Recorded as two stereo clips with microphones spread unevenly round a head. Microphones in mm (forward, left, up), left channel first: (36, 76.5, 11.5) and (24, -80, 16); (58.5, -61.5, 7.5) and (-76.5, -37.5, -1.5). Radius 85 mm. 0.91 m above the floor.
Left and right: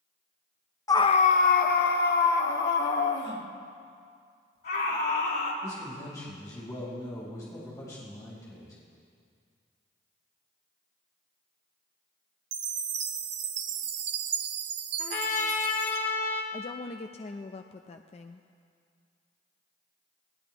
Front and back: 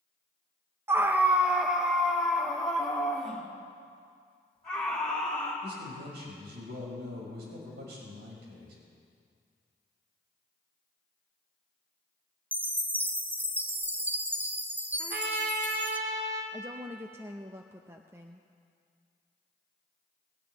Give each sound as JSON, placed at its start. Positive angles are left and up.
{"t": 0.9, "sound": "a scream", "azimuth_deg": 125, "distance_m": 0.6}
{"t": 5.6, "sound": "a man speaking", "azimuth_deg": 160, "distance_m": 4.0}
{"t": 12.5, "sound": "a chime", "azimuth_deg": -110, "distance_m": 0.9}
{"t": 15.0, "sound": "a trumpet", "azimuth_deg": 135, "distance_m": 2.0}
{"t": 16.5, "sound": "a woman speaking", "azimuth_deg": 105, "distance_m": 0.5}